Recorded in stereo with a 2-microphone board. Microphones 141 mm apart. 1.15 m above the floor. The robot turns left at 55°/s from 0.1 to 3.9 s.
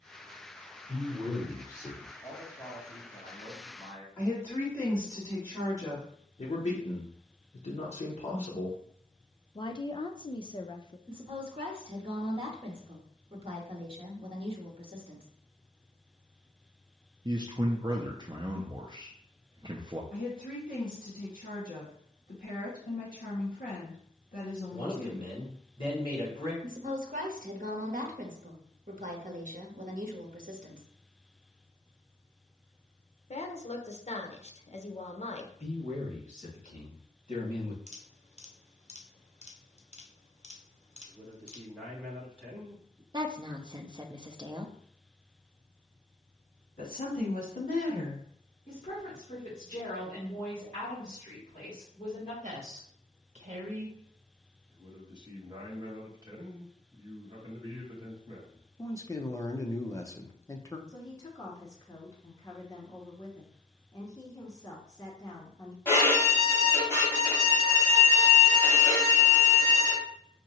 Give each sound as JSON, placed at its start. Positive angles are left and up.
{"t": 0.9, "sound": "a man speaking", "azimuth_deg": -160, "distance_m": 2.0}
{"t": 2.2, "sound": "a man speaking", "azimuth_deg": 105, "distance_m": 1.3}
{"t": 4.2, "sound": "a woman speaking", "side_deg": 20, "distance_m": 2.0}
{"t": 6.4, "sound": "a man speaking", "side_deg": 45, "distance_m": 0.8}
{"t": 9.6, "sound": "a woman speaking", "side_deg": 35, "distance_m": 0.5}
{"t": 11.1, "sound": "a woman speaking", "side_deg": -40, "distance_m": 1.3}
{"t": 17.2, "sound": "a man speaking", "side_deg": -30, "distance_m": 0.5}
{"t": 20.1, "sound": "a woman speaking", "side_deg": 70, "distance_m": 1.8}
{"t": 24.7, "sound": "a man speaking", "side_deg": 30, "distance_m": 2.0}
{"t": 26.6, "sound": "a woman speaking", "side_deg": -65, "distance_m": 1.0}
{"t": 33.3, "sound": "a woman speaking", "side_deg": 45, "distance_m": 0.8}
{"t": 35.6, "sound": "a man speaking", "side_deg": 55, "distance_m": 2.0}
{"t": 37.9, "sound": "dripping", "side_deg": 50, "distance_m": 0.8}
{"t": 41.1, "sound": "a man speaking", "side_deg": 5, "distance_m": 1.7}
{"t": 43.1, "sound": "a woman speaking", "side_deg": -30, "distance_m": 0.7}
{"t": 46.8, "sound": "a woman speaking", "side_deg": 60, "distance_m": 2.0}
{"t": 48.7, "sound": "a woman speaking", "side_deg": 30, "distance_m": 2.5}
{"t": 52.4, "sound": "a woman speaking", "side_deg": -55, "distance_m": 1.4}
{"t": 54.7, "sound": "a man speaking", "side_deg": -30, "distance_m": 1.4}
{"t": 58.8, "sound": "a man speaking", "side_deg": 20, "distance_m": 0.7}
{"t": 60.9, "sound": "a woman speaking", "side_deg": 25, "distance_m": 0.9}
{"t": 65.8, "sound": "a violin", "side_deg": 15, "distance_m": 1.6}